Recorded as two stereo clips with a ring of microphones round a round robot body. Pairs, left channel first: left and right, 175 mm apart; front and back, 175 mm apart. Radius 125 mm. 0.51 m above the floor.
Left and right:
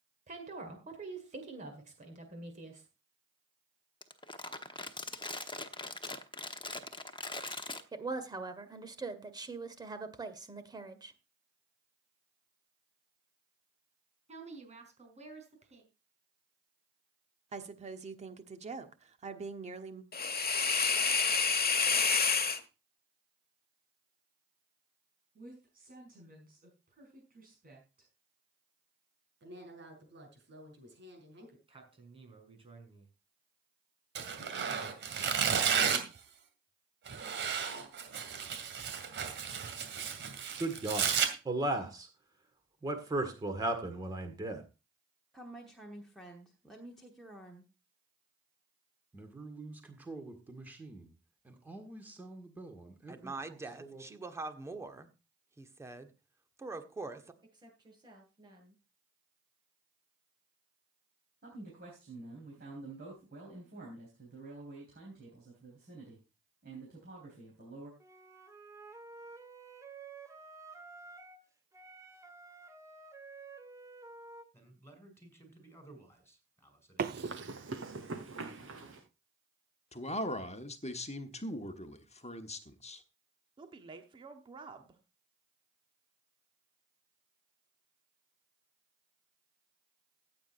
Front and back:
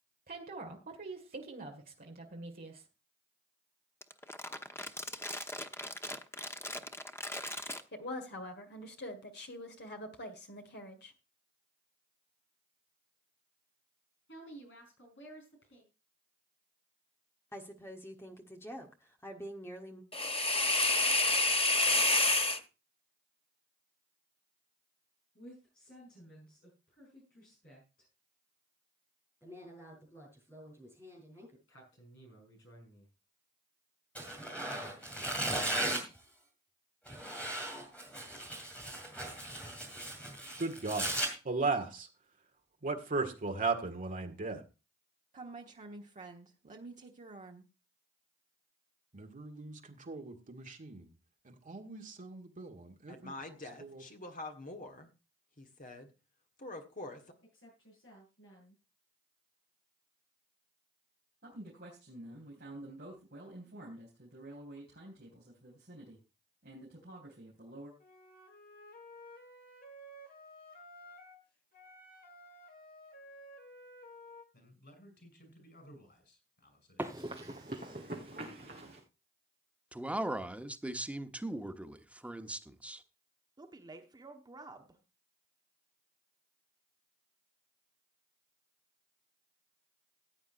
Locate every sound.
0.3 s a woman speaking: 140° right, 2 m
4.0 s crumpling: 60° left, 1.1 m
7.9 s a woman speaking: 25° right, 1.9 m
14.3 s a woman speaking: 40° right, 4.5 m
17.5 s a woman speaking: 70° right, 1.3 m
20.1 s a hiss: 60° left, 1.2 m
25.4 s a woman speaking: 55° right, 5.5 m
29.4 s a woman speaking: 80° right, 6 m
31.7 s a man speaking: 30° right, 5.5 m
34.1 s tearing paper: 85° right, 2.5 m
40.6 s a man speaking: 155° right, 1.7 m
45.3 s a woman speaking: straight behind, 1.1 m
49.1 s a man speaking: 170° right, 1.8 m
53.1 s a woman speaking: 20° right, 1.6 m
57.4 s a woman speaking: 25° right, 8.5 m
61.4 s a man speaking: 135° right, 3.5 m
68.0 s a flute: 20° right, 2.0 m
74.5 s a man speaking: 15° left, 6 m
77.0 s running footsteps: 100° right, 0.7 m; by 79.0 s 125° right, 3.5 m
79.9 s a man speaking: 100° left, 1.1 m
83.6 s a woman speaking: 130° right, 1.1 m